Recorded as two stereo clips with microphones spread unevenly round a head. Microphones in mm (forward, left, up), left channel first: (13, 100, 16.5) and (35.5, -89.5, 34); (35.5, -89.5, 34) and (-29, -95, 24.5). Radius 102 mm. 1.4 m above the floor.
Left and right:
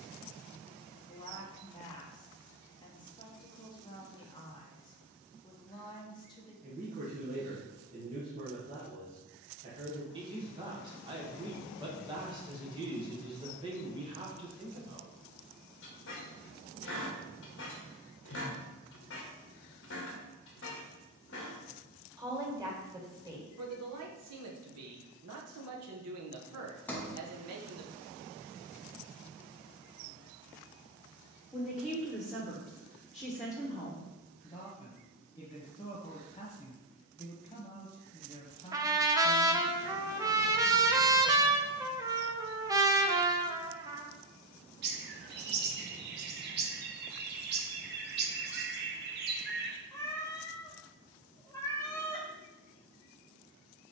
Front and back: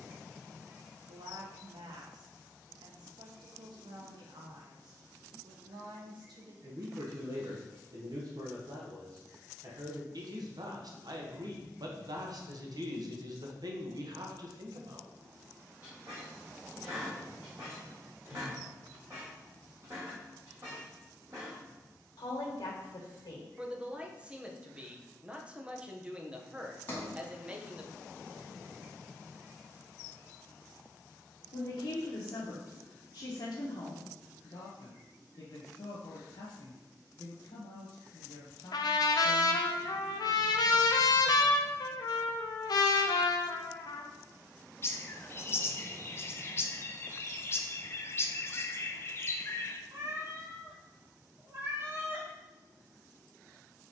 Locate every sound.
1.1 s a woman speaking: 165° left, 0.8 m
6.6 s a man speaking: 140° right, 0.9 m
10.1 s a man speaking: 150° right, 1.0 m
15.8 s a squeak: 110° left, 0.9 m
22.2 s a woman speaking: 10° right, 1.6 m
23.6 s a man speaking: 100° right, 1.0 m
26.9 s a sliding door: 15° left, 0.7 m
31.5 s a woman speaking: 5° left, 0.9 m
34.4 s a man speaking: 30° left, 0.9 m
38.7 s a trumpet: 10° right, 0.6 m
44.8 s a bird: 45° right, 0.6 m
49.9 s a cat meowing: 170° left, 0.6 m